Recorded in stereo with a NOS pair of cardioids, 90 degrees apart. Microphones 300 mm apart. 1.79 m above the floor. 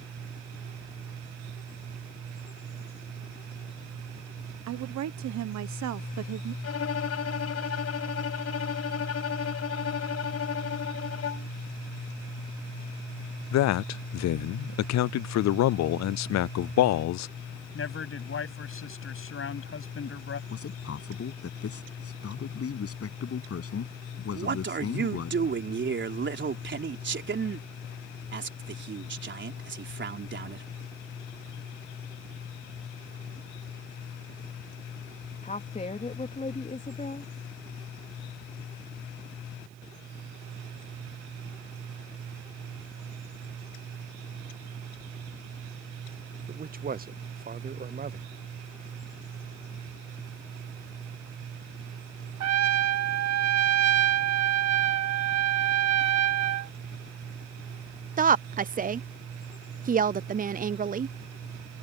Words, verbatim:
I would write to him myself, but his... That, then, accounted for the rumble and smack of balls. Never did wife or sister surround husband or brother. Was it possible that this stolidly respectable person was What are you blood? doing here, little penny chicken? Asked the huge giant as he frowned down at her. How fared it with Lady Isabel? But which was it, father or mother? Stop, I say, he yelled at the man angrily.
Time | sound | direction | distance
4.7 | a woman speaking | 65° right | ?
6.6 | a violin | 55° left | ?
13.5 | a man speaking | 60° left | ?
17.7 | a man speaking | 45° left | ?
20.5 | a man speaking | 50° left | ?
24.3 | a man speaking | 40° right | ?
35.4 | a woman speaking | 25° left | ?
46.5 | a man speaking | 30° right | ?
52.4 | a trumpet | 60° right | ?
58.2 | a woman speaking | 30° right | ?